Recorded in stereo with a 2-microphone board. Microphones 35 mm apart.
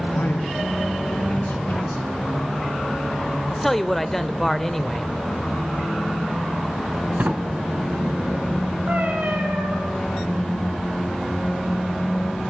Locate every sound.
0.1 s a man speaking: 75° left (ahead or behind), 5 m
3.5 s a man speaking: 10° left (ahead or behind), 0.9 m
7.2 s a sliding door: 50° right (ahead or behind), 1.7 m
8.9 s a cat meowing: 50° right (ahead or behind), 3 m